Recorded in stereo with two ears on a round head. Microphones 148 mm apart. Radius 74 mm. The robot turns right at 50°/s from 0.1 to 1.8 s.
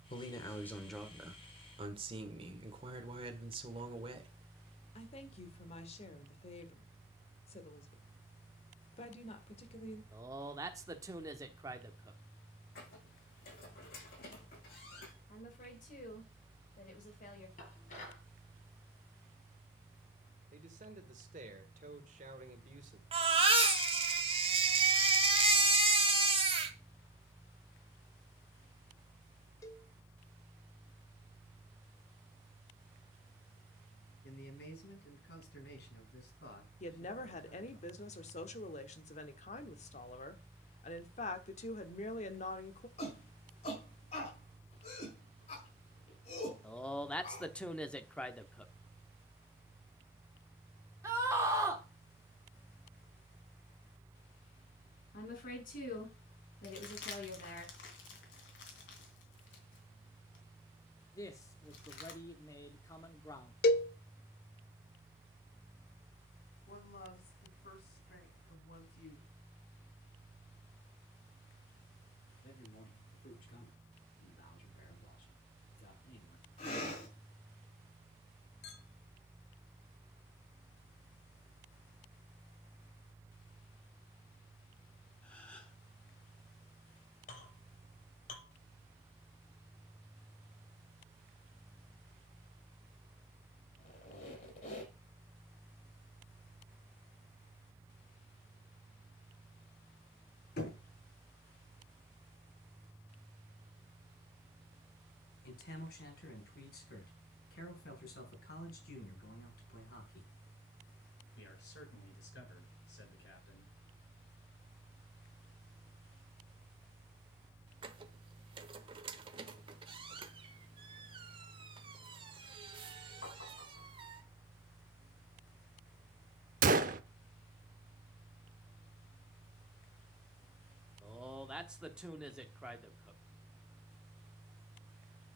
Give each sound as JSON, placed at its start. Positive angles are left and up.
{"t": 0.1, "sound": "a man speaking", "azimuth_deg": 140, "distance_m": 1.8}
{"t": 5.0, "sound": "a woman speaking", "side_deg": 40, "distance_m": 1.7}
{"t": 10.1, "sound": "a man speaking", "side_deg": -20, "distance_m": 1.3}
{"t": 12.8, "sound": "a squeak", "side_deg": 60, "distance_m": 7.0}
{"t": 15.3, "sound": "a woman speaking", "side_deg": 50, "distance_m": 2.5}
{"t": 17.6, "sound": "dishes clattering", "side_deg": 50, "distance_m": 7.0}
{"t": 20.5, "sound": "a man speaking", "side_deg": -45, "distance_m": 2.0}
{"t": 23.1, "sound": "a baby crying", "side_deg": -35, "distance_m": 1.4}
{"t": 29.6, "sound": "a cowbell", "side_deg": 20, "distance_m": 1.3}
{"t": 34.2, "sound": "a man speaking", "side_deg": 70, "distance_m": 4.5}
{"t": 36.8, "sound": "a woman speaking", "side_deg": 45, "distance_m": 1.2}
{"t": 43.0, "sound": "a shout", "side_deg": 45, "distance_m": 5.0}
{"t": 46.6, "sound": "a man speaking", "side_deg": 5, "distance_m": 0.8}
{"t": 51.0, "sound": "a scream", "side_deg": -15, "distance_m": 1.2}
{"t": 55.1, "sound": "a woman speaking", "side_deg": 55, "distance_m": 4.5}
{"t": 56.6, "sound": "crumpling", "side_deg": 80, "distance_m": 2.5}
{"t": 61.1, "sound": "a man speaking", "side_deg": 20, "distance_m": 1.1}
{"t": 63.6, "sound": "a cowbell", "side_deg": 65, "distance_m": 0.7}
{"t": 66.7, "sound": "a woman speaking", "side_deg": 65, "distance_m": 3.5}
{"t": 72.4, "sound": "a man speaking", "side_deg": 55, "distance_m": 6.0}
{"t": 76.6, "sound": "breathing", "side_deg": 45, "distance_m": 5.0}
{"t": 78.6, "sound": "a clink", "side_deg": 70, "distance_m": 1.8}
{"t": 85.2, "sound": "a gasp", "side_deg": 10, "distance_m": 3.0}
{"t": 87.3, "sound": "a clink", "side_deg": 50, "distance_m": 6.5}
{"t": 93.8, "sound": "a squeak", "side_deg": 50, "distance_m": 5.5}
{"t": 100.6, "sound": "knocking", "side_deg": 60, "distance_m": 4.0}
{"t": 105.4, "sound": "a man speaking", "side_deg": 65, "distance_m": 5.0}
{"t": 111.3, "sound": "a man speaking", "side_deg": 75, "distance_m": 6.5}
{"t": 117.8, "sound": "a squeak", "side_deg": -30, "distance_m": 1.0}
{"t": 123.2, "sound": "tapping", "side_deg": 75, "distance_m": 3.0}
{"t": 126.6, "sound": "a gunshot", "side_deg": -55, "distance_m": 0.7}
{"t": 131.0, "sound": "a man speaking", "side_deg": -5, "distance_m": 1.2}